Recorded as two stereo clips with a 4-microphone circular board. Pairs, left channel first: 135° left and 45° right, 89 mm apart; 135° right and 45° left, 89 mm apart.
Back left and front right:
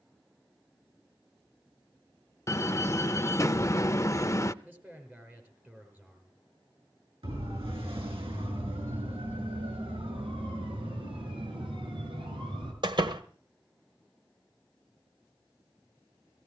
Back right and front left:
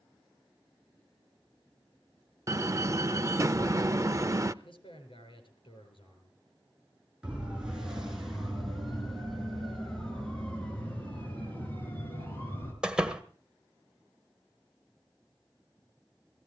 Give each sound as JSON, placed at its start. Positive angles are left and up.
{"t": 2.5, "sound": "a door slam", "azimuth_deg": 90, "distance_m": 0.6}
{"t": 4.6, "sound": "a man speaking", "azimuth_deg": -115, "distance_m": 7.0}
{"t": 7.2, "sound": "a siren", "azimuth_deg": -35, "distance_m": 6.0}
{"t": 12.8, "sound": "a door slam", "azimuth_deg": -35, "distance_m": 1.7}